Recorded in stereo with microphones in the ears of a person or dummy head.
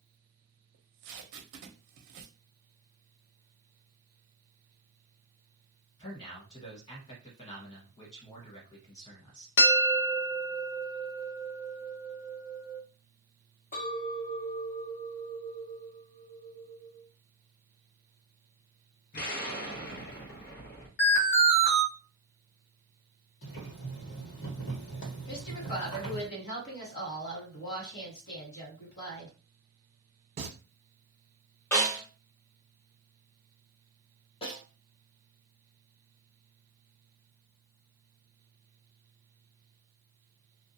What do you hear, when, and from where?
0.7 s tape being pulled: 65° right (ahead or behind), 0.7 m
6.0 s a man speaking: 35° left (ahead or behind), 1.3 m
9.6 s a bell: 70° left (ahead or behind), 0.6 m
13.7 s a clink: 45° left (ahead or behind), 1.2 m
19.1 s an explosion: 50° left (ahead or behind), 0.8 m
21.0 s an alarm: 55° left (ahead or behind), 1.5 m
23.4 s boiling: 65° left (ahead or behind), 1.3 m
25.3 s a woman speaking: 55° left (ahead or behind), 1.4 m
30.4 s singing: 40° right (ahead or behind), 0.8 m
31.7 s a snare drum: 10° left (ahead or behind), 1.3 m
34.4 s a snare drum: 30° left (ahead or behind), 1.0 m